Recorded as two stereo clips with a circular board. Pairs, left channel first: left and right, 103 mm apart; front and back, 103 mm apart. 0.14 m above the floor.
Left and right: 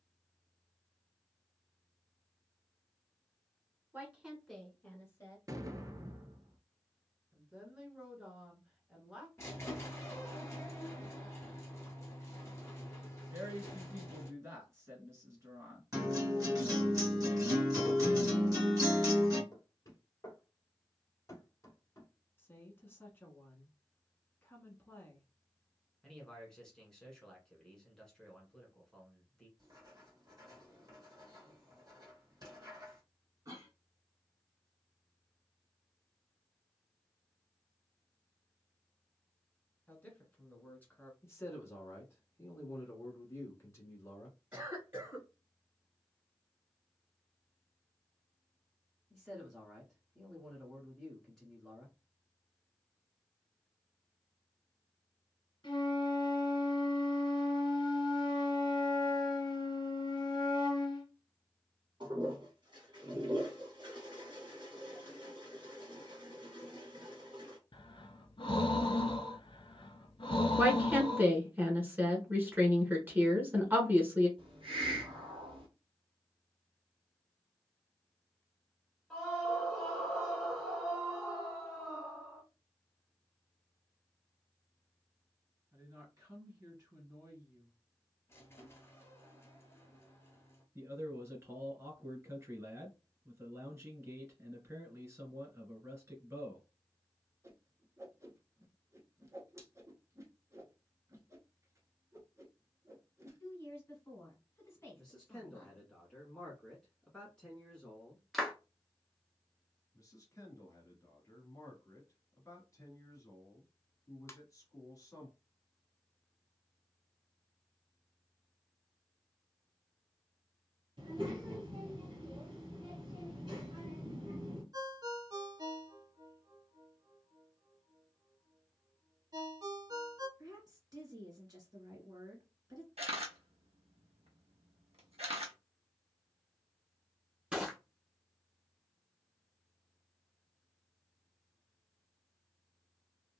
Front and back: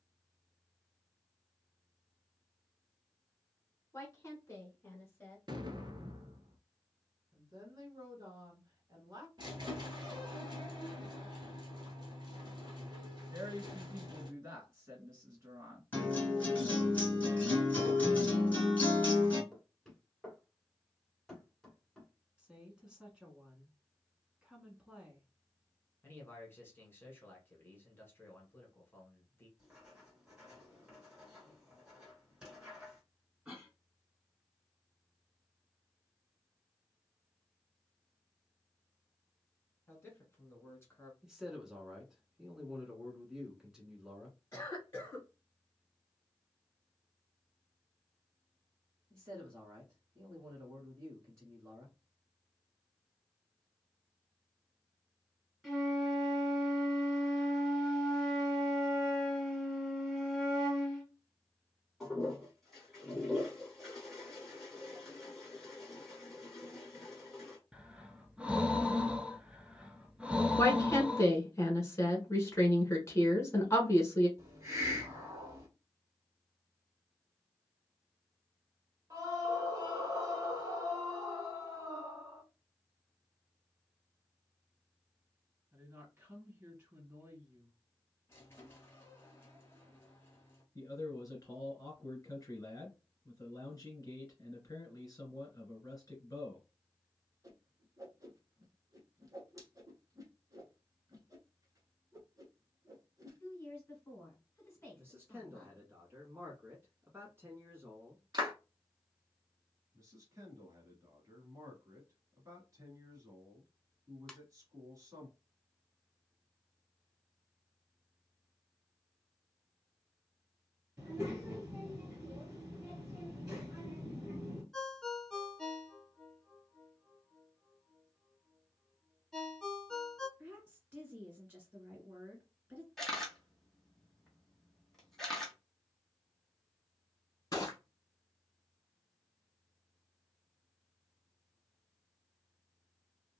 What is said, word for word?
Why can't they? Anna said. And then they rode on and laughed. Very few people do that, said Missus Durant. Say to such a one, come and play. Many of our existing social activities, industrial and political, fall in the... How different from the words carved... He said it was all right. He only wanted a word with you, continued Laura. He said it was all right. He only wanted a word with you, continued Laura. Why can't they? Anna said, restraining her tears and obviously... I did not come here to annoy you. The other was a tall, awkward country lad, with a lounging gait and apparently somewhat of a rustic beau. Two years before, for the space. Missus Kendall had a daughter, Margaret, about ten years old. Missus Kendall had a daughter, Margaret, about ten years old, who was at school some... Perhaps dizzy isn't just the right word, but it's...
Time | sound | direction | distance
3.9 | a woman speaking | 35° right | 1.2 m
5.5 | an explosion | 140° right | 0.5 m
7.3 | a woman speaking | 170° right | 1.3 m
9.4 | a squeak | 150° left | 1.2 m
13.3 | a woman speaking | 130° right | 2 m
15.9 | a guitar | 65° right | 2.0 m
19.5 | knocking | 85° left | 1.3 m
22.4 | a woman speaking | 115° left | 1.1 m
26.0 | a man speaking | 15° left | 1.2 m
29.6 | writing | 105° right | 2 m
33.5 | a cough | 105° right | 1.3 m
39.9 | a man speaking | 35° left | 1.3 m
41.2 | a man speaking | 100° left | 1.1 m
44.5 | a cough | 45° right | 1.9 m
49.1 | a man speaking | 165° left | 1.4 m
55.6 | a flute | 85° left | 1.4 m
62.0 | a toilet flushing | 90° right | 1.9 m
67.7 | breathing | 100° left | 0.5 m
70.6 | a woman speaking | 35° right | 1.2 m
74.4 | a hiss | 120° right | 1.3 m
79.1 | a scream | 175° left | 1.7 m
85.7 | a woman speaking | 115° right | 2 m
88.3 | a squeak | 45° left | 1.0 m
90.8 | a man speaking | 40° right | 2.0 m
97.4 | a whoosh | 140° right | 1.0 m
103.4 | a woman speaking | 55° left | 1.7 m
105.0 | a man speaking | 160° left | 1.1 m
108.3 | a clap | straight behind | 1.1 m
109.9 | a man speaking | 140° left | 1.5 m
114.3 | a ringtone | 80° left | 0.7 m
121.0 | a child speaking | 110° right | 1.8 m
124.7 | a ringtone | 80° right | 0.5 m
130.4 | a woman speaking | 120° right | 2 m
133.0 | a camera shutter | 85° right | 1.0 m
137.5 | crushing | 20° right | 1.0 m